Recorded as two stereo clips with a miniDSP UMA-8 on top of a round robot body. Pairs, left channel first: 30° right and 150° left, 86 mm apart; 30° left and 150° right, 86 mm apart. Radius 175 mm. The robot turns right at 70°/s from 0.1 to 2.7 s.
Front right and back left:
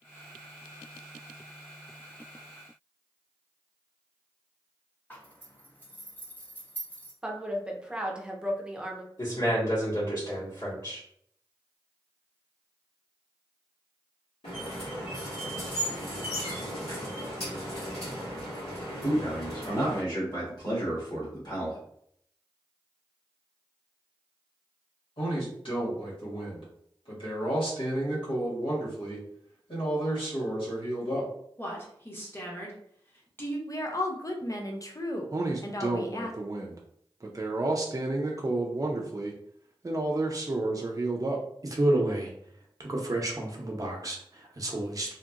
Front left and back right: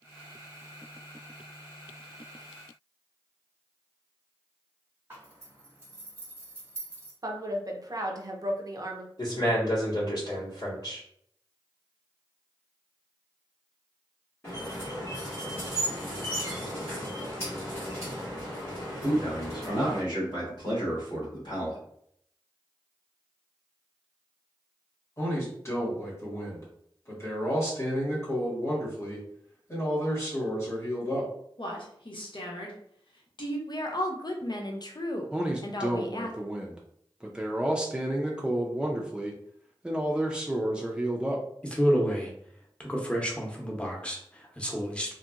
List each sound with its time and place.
5.1 s a zipper: 90° right, 1.5 m
7.2 s a woman speaking: 130° right, 0.8 m
9.2 s a man speaking: 5° left, 1.8 m
14.4 s a squeak: 35° right, 1.6 m
19.0 s a man speaking: 5° left, 1.9 m
25.2 s a man speaking: 25° right, 1.8 m
31.6 s a woman speaking: 35° left, 1.1 m
33.7 s a woman speaking: 10° left, 0.6 m
35.3 s a man speaking: 135° left, 0.6 m
41.6 s a man speaking: 105° left, 0.8 m